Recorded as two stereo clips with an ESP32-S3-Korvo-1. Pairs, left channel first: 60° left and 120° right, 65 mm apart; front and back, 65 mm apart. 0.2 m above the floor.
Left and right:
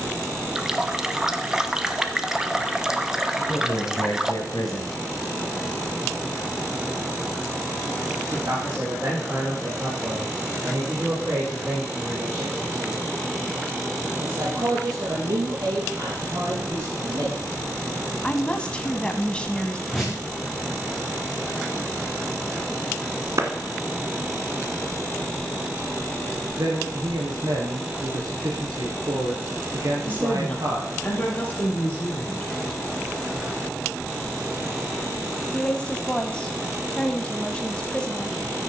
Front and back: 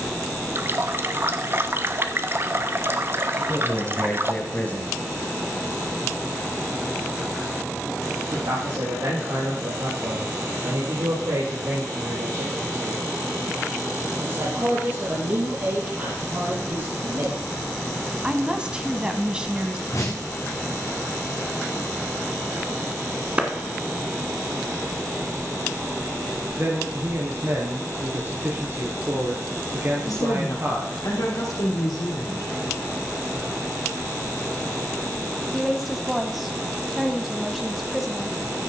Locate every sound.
0.6 s a running tap: 165° left, 0.8 m
3.3 s a man speaking: 70° left, 3.5 m
8.2 s a man speaking: 175° right, 6 m
14.2 s a man speaking: 135° right, 5 m
18.2 s a woman speaking: 120° left, 1.2 m
19.9 s a whoosh: 30° right, 2.5 m
23.4 s a clap: 115° right, 1.7 m
26.6 s a man speaking: 125° right, 3.5 m
30.0 s a woman speaking: 5° right, 4 m
35.5 s a woman speaking: 100° left, 1.0 m